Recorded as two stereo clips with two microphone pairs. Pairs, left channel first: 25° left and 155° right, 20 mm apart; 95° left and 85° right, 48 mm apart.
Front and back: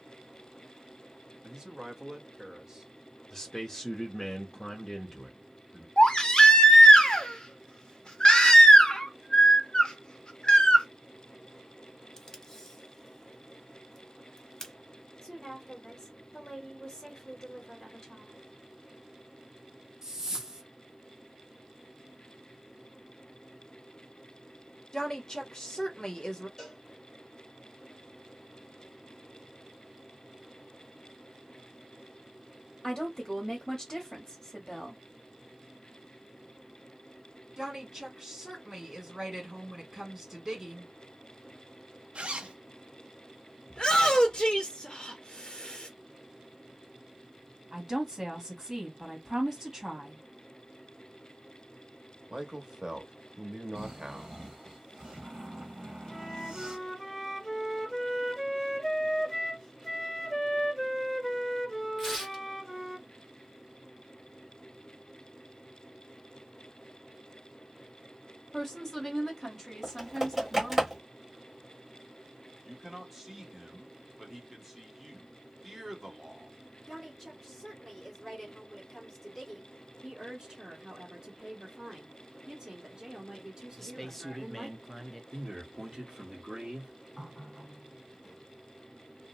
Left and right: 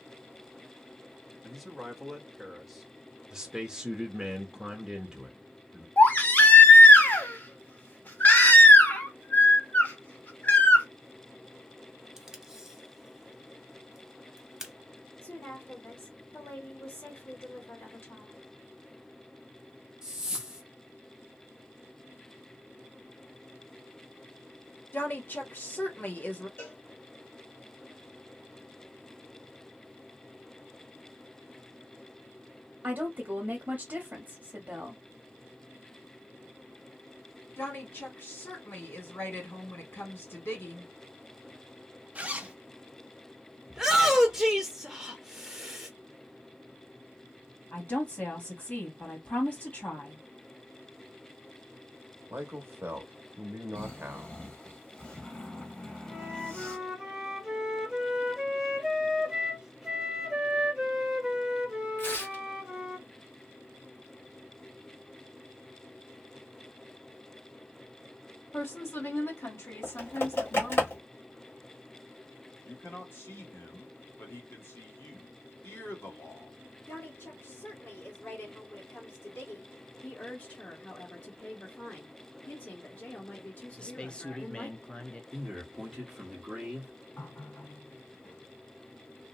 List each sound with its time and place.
1.4 s a man speaking: 175° right, 0.8 m
3.3 s a man speaking: 20° right, 0.7 m
6.0 s a baby crying: 50° left, 0.7 m
12.2 s tape being pulled: 15° right, 0.6 m
15.2 s a woman speaking: 75° left, 1.5 m
20.0 s a whoosh: 135° right, 1.0 m
24.9 s a woman speaking: 60° left, 1.0 m
26.6 s a cowbell: 85° left, 1.5 m
32.8 s a woman speaking: 45° right, 0.9 m
37.6 s a woman speaking: 120° left, 1.7 m
42.1 s a zipper: 145° right, 0.5 m
43.7 s a shout: 5° right, 0.6 m
47.7 s a woman speaking: 135° left, 1.6 m
52.3 s a man speaking: 105° right, 0.8 m
53.8 s snoring: 145° left, 1.1 m
56.1 s a flute: 25° right, 0.9 m
62.0 s tearing paper: 95° left, 1.6 m
68.5 s a woman speaking: 90° left, 1.6 m
69.8 s typing on a keyboard: 120° left, 1.4 m
72.7 s a man speaking: 115° left, 1.1 m
76.9 s a woman speaking: 105° left, 1.5 m
80.0 s a woman speaking: 135° left, 1.0 m
83.8 s a man speaking: 70° left, 0.5 m
85.3 s a man speaking: 160° right, 1.0 m
87.2 s a running tap: 120° left, 1.7 m